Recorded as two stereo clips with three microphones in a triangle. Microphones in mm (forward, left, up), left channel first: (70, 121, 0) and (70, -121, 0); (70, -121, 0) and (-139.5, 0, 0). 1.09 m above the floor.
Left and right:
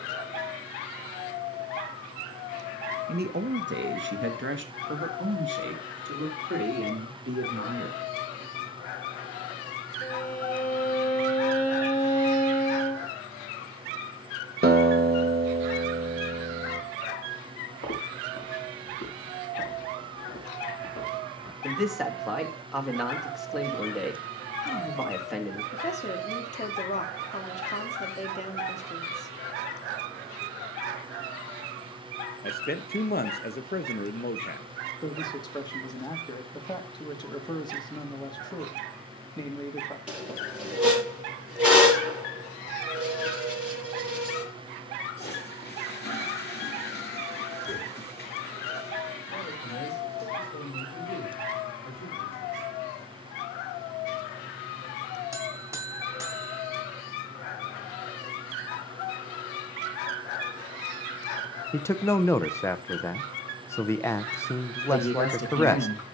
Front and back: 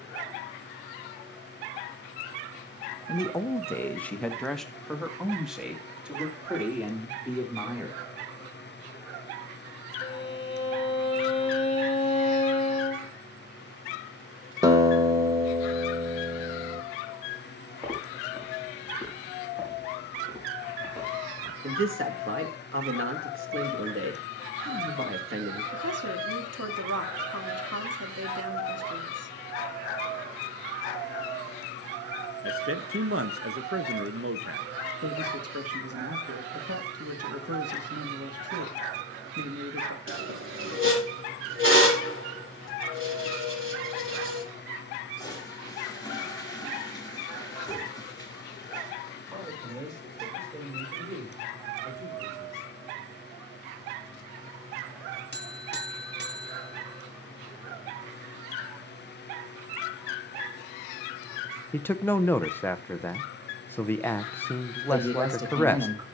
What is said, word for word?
In the old days, she had dressed for her own sake, to look pretty and be admired. In this sad plight, Avenant exclaimed one day, "How have I offended?" The professor moved toward the rock upon which Hans had laid down the instruments. I spent two months as a prisoner in Motown. Though this expression is inaccurate, the fact to which it refers is nonetheless true, namely the fact. He took no notice after that, so the act seemed less like a caress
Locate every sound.
3.1 s a man speaking: 90° right, 0.8 m; by 8.0 s 125° right, 3.5 m
10.0 s a violin: 35° left, 2 m
14.6 s a guitar: 135° right, 1.7 m
17.8 s footsteps: 75° left, 7.5 m; by 21.5 s 60° left, 5.5 m
21.6 s a man speaking: straight behind, 1.9 m
25.7 s a woman speaking: 150° left, 1.7 m
32.4 s a man speaking: 135° left, 0.9 m
35.0 s a man speaking: 160° left, 1.8 m
40.1 s a squeak: 175° right, 5.5 m
45.2 s a toilet flushing: 45° left, 2.5 m
49.3 s a man speaking: 70° left, 5 m
55.3 s a buzzer: 165° right, 1.8 m
61.7 s a man speaking: 35° left, 0.6 m
64.9 s a man speaking: 75° left, 1.7 m